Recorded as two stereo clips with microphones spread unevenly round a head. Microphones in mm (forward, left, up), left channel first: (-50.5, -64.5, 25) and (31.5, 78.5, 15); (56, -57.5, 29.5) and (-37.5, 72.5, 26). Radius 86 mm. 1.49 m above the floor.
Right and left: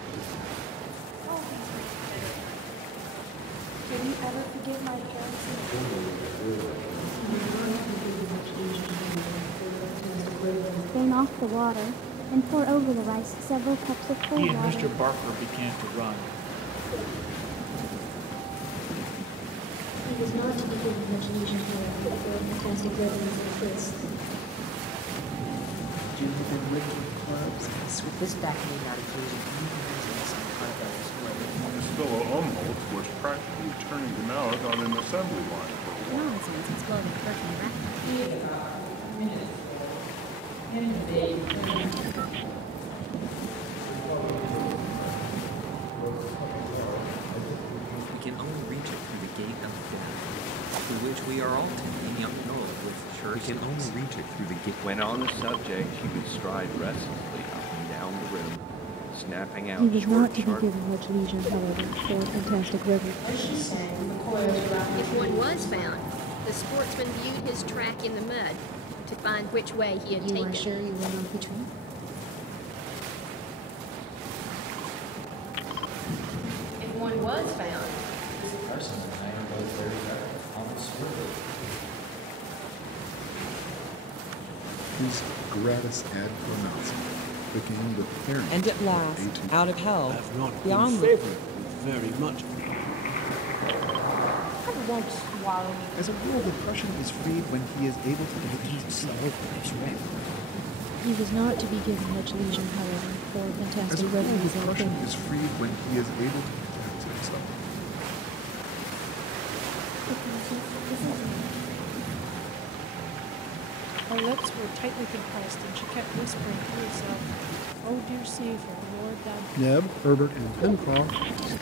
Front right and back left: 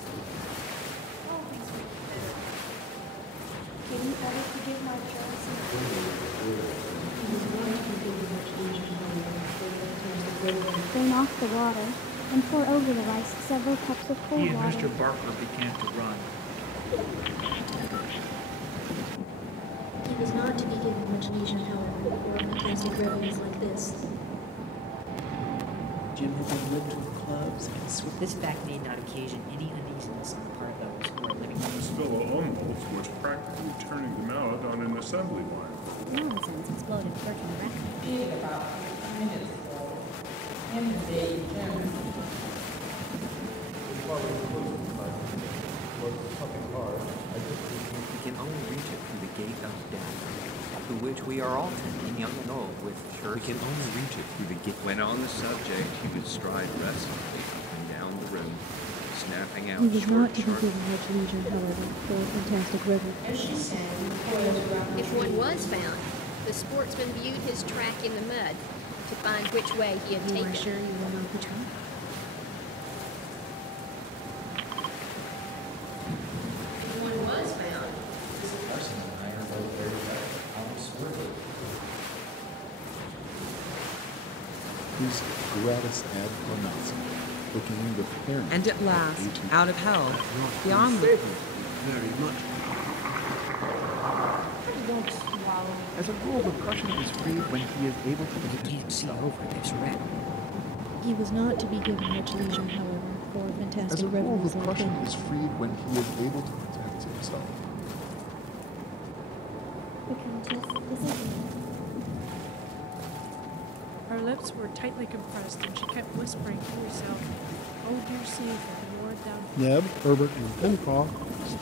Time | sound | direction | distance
1.3 | a woman speaking | 95° left | 4 m
3.9 | a woman speaking | 5° right | 3.5 m
5.7 | a man speaking | 85° right | 5 m
7.2 | a woman speaking | 115° right | 7 m
10.9 | a woman speaking | straight ahead | 0.6 m
14.4 | a man speaking | 115° left | 1.9 m
20.0 | a woman speaking | 75° right | 5 m
26.2 | a woman speaking | 95° right | 2.5 m
28.2 | a man speaking | 170° left | 2 m
31.7 | a man speaking | 140° left | 2.5 m
36.1 | a woman speaking | 85° left | 0.6 m
37.8 | a woman speaking | 150° right | 7 m
43.8 | a man speaking | 145° right | 5.5 m
48.1 | a man speaking | 45° left | 1.9 m
53.3 | a man speaking | 95° right | 0.9 m
54.8 | a man speaking | 40° right | 1.5 m
59.8 | a woman speaking | 95° left | 0.6 m
63.2 | a woman speaking | 175° left | 9 m
65.0 | a woman speaking | 90° right | 0.9 m
70.1 | a woman speaking | 120° left | 2.5 m
76.8 | a woman speaking | 140° left | 8 m
78.6 | a man speaking | 175° right | 8.5 m
85.0 | a man speaking | 110° right | 1.2 m
88.5 | a woman speaking | 70° right | 0.5 m
90.1 | a man speaking | 105° left | 1.3 m
92.5 | boiling | 160° right | 6.5 m
94.5 | a woman speaking | 155° left | 3 m
96.0 | a man speaking | 155° right | 0.6 m
98.5 | a man speaking | 75° right | 0.9 m
101.0 | a woman speaking | 105° left | 0.5 m
103.9 | a man speaking | 120° right | 0.9 m
110.1 | a woman speaking | 75° left | 2.5 m
114.1 | a woman speaking | 110° left | 0.6 m
119.6 | a man speaking | 100° right | 0.5 m